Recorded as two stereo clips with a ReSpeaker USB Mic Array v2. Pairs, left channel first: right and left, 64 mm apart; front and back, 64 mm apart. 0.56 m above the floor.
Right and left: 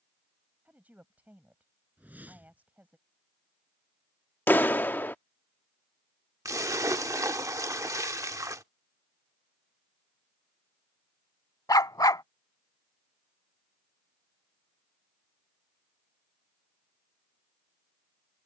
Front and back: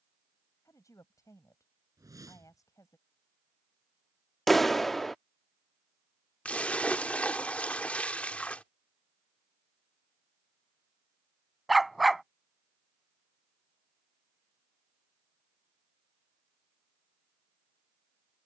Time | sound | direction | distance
0.7 | a woman speaking | 25° left | ?
2.0 | a whoosh | 155° left | ?
4.5 | a clap | 80° right | ?
6.5 | a splash | 65° left | ?
11.7 | a dog barking | 90° right | ?